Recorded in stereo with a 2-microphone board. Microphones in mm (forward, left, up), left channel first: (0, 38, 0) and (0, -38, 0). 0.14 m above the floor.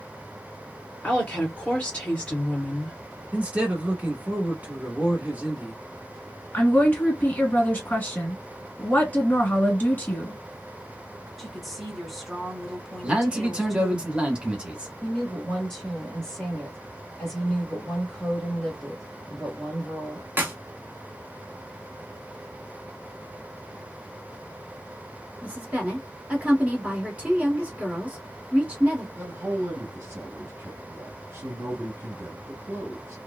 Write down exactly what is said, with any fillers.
Alec had a coarse taste in women. Instead of looking forward to reward his Indy. I'm going to repeat your brother's question. What did Norhala do to you? She could see their strong little pointed Land to be turned over to the land committees. He knew but one tune and sang it, as he knew but one code and lived it, and but one role. Missus Bennet, accompanied by her two youngest girls, reached Nether. That hole in the cellar is kept locked, so nobody can get the clothes.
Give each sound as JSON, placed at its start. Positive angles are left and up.
{"t": 1.0, "sound": "a woman speaking", "side_deg": 20, "distance_m": 1.7}
{"t": 3.3, "sound": "a man speaking", "side_deg": -20, "distance_m": 1.1}
{"t": 6.5, "sound": "a woman speaking", "side_deg": 20, "distance_m": 1.7}
{"t": 11.4, "sound": "a woman speaking", "side_deg": 0, "distance_m": 1.1}
{"t": 13.0, "sound": "a man speaking", "side_deg": -15, "distance_m": 1.0}
{"t": 15.0, "sound": "a woman speaking", "side_deg": 10, "distance_m": 1.1}
{"t": 20.4, "sound": "a clap", "side_deg": -25, "distance_m": 1.0}
{"t": 25.4, "sound": "a woman speaking", "side_deg": -20, "distance_m": 1.6}
{"t": 29.2, "sound": "a man speaking", "side_deg": -35, "distance_m": 1.7}